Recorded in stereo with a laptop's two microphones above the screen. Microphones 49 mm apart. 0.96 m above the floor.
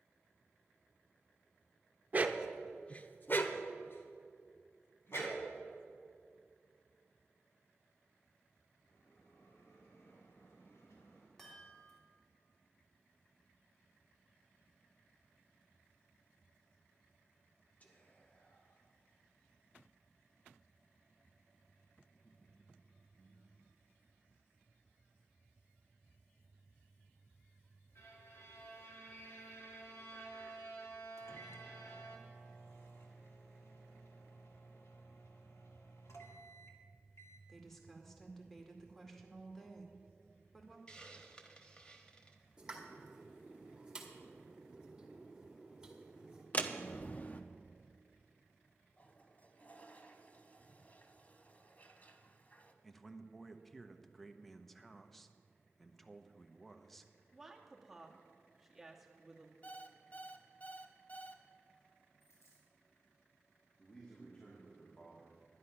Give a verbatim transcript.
They discussed and debated the question all day, but what... And when the boy appeared at the great man's house and told who he was... Why, Papa? She asked with a... Louisa returned with her father.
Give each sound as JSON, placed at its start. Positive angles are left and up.
{"t": 2.1, "sound": "a dog barking", "side_deg": -35, "distance_m": 0.7}
{"t": 8.8, "sound": "a bell", "side_deg": 90, "distance_m": 3.5}
{"t": 11.4, "sound": "a chime", "side_deg": 5, "distance_m": 3.5}
{"t": 17.8, "sound": "whispering", "side_deg": 30, "distance_m": 2.5}
{"t": 22.1, "sound": "laughter", "side_deg": 25, "distance_m": 1.8}
{"t": 27.9, "sound": "a violin", "side_deg": 70, "distance_m": 1.9}
{"t": 31.2, "sound": "a microwave", "side_deg": 75, "distance_m": 1.5}
{"t": 37.5, "sound": "a woman speaking", "side_deg": 5, "distance_m": 2.5}
{"t": 40.9, "sound": "a hiss", "side_deg": 20, "distance_m": 1.0}
{"t": 42.6, "sound": "a pop", "side_deg": -15, "distance_m": 2.0}
{"t": 46.5, "sound": "a door slam", "side_deg": 30, "distance_m": 0.8}
{"t": 49.0, "sound": "a toilet flushing", "side_deg": 30, "distance_m": 1.1}
{"t": 52.8, "sound": "a man speaking", "side_deg": 5, "distance_m": 0.9}
{"t": 57.3, "sound": "a woman speaking", "side_deg": -5, "distance_m": 1.8}
{"t": 59.6, "sound": "an alarm clock", "side_deg": 35, "distance_m": 1.0}
{"t": 62.2, "sound": "a dropped coin", "side_deg": 85, "distance_m": 5.5}
{"t": 63.8, "sound": "a man speaking", "side_deg": 20, "distance_m": 2.5}